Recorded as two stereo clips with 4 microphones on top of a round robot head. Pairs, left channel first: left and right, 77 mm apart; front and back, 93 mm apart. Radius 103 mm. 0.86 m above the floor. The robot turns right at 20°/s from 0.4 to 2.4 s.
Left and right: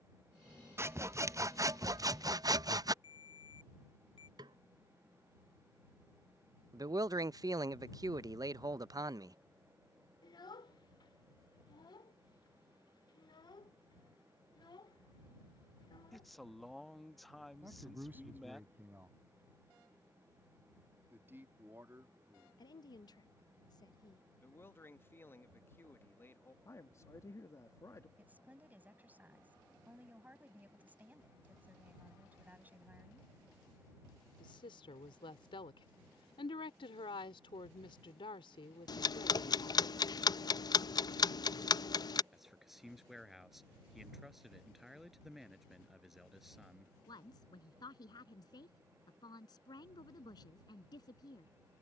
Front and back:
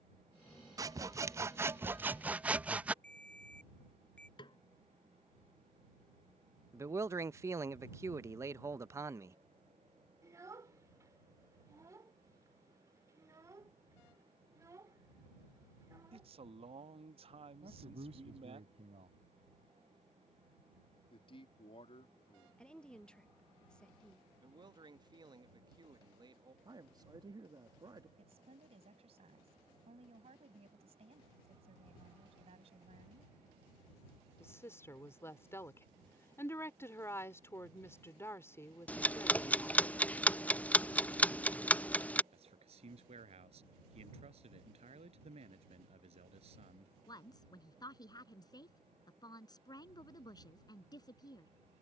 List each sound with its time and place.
0.8 s sawing: 140° right; by 2.9 s 105° right
3.0 s a ringtone: 80° left
4.4 s a snare drum: 45° right
6.7 s a man speaking: 125° right
10.2 s a child speaking: 120° left
16.1 s a man speaking: straight behind
17.6 s a man speaking: 155° right
21.1 s a man speaking: 25° right
22.6 s a woman speaking: 80° left
24.3 s a man speaking: 150° left
26.6 s a man speaking: 140° left
28.2 s a woman speaking: 160° right
34.4 s a woman speaking: 65° left
38.9 s ticking: 75° left
42.3 s a man speaking: 175° right
47.1 s a woman speaking: 45° left